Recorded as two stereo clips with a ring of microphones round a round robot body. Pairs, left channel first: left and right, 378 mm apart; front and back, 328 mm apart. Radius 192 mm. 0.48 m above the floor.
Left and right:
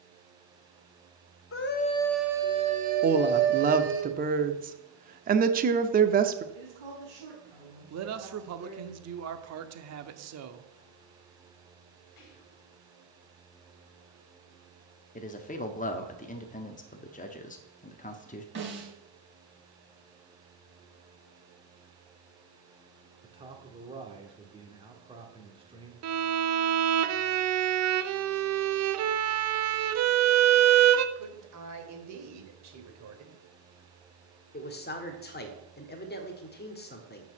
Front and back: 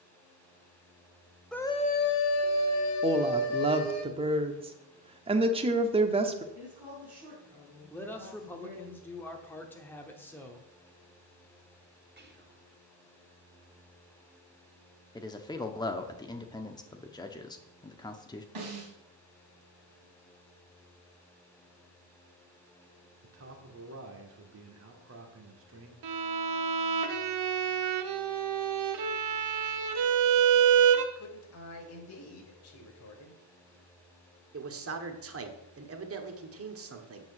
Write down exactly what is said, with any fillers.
Olaf loved the birds and the cheer of their vesper. It's called the short problem. Let us Republicans do our part to have it so. It is a fatal blow at the independence of the judges and the Constitution. The top of a rise will be an outcropping of strange. Couldn't I, indeed, she retorted. It was soldered tight and evidently contained something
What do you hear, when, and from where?
1.5 s a scream: 85° left, 0.8 m; by 4.0 s 35° right, 2 m
3.0 s a woman speaking: 125° right, 0.7 m
6.5 s a woman speaking: 95° right, 4 m
7.9 s a man speaking: 80° right, 0.9 m
12.2 s whispering: 120° left, 2.5 m
15.2 s a man speaking: 60° left, 0.7 m
18.6 s a snare drum: 150° right, 3 m
23.2 s a man speaking: 160° right, 1.6 m
26.0 s a violin: 140° right, 0.7 m
31.1 s a man speaking: 45° right, 1.9 m
34.5 s a man speaking: 150° left, 1.4 m